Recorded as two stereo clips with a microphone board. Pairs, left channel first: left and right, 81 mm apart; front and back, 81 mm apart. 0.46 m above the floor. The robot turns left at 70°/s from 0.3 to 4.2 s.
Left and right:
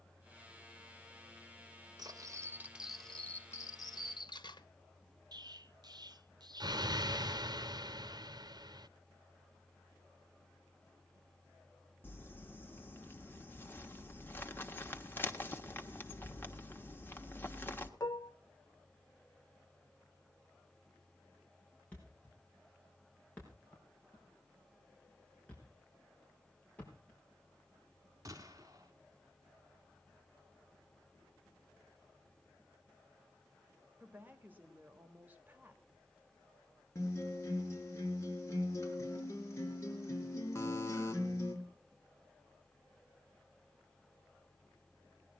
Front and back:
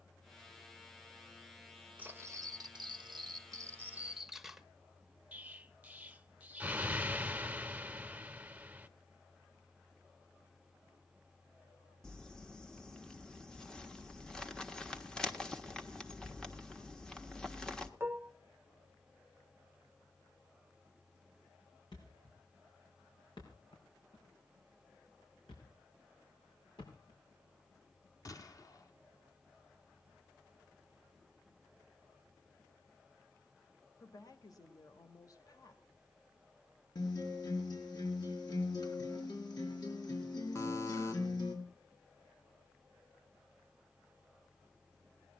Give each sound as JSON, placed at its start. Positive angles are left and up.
{"t": 2.0, "sound": "cutlery clinking", "azimuth_deg": -115, "distance_m": 1.0}
{"t": 5.3, "sound": "an explosion", "azimuth_deg": -110, "distance_m": 0.7}
{"t": 12.0, "sound": "crumpling", "azimuth_deg": 70, "distance_m": 1.5}
{"t": 18.0, "sound": "dishes clattering", "azimuth_deg": 125, "distance_m": 0.8}
{"t": 21.9, "sound": "a thud", "azimuth_deg": 20, "distance_m": 6.0}
{"t": 28.2, "sound": "a gunshot", "azimuth_deg": -45, "distance_m": 1.9}
{"t": 34.0, "sound": "a woman speaking", "azimuth_deg": -25, "distance_m": 1.9}
{"t": 37.0, "sound": "a guitar", "azimuth_deg": 35, "distance_m": 4.5}
{"t": 40.5, "sound": "a buzzer", "azimuth_deg": 45, "distance_m": 1.4}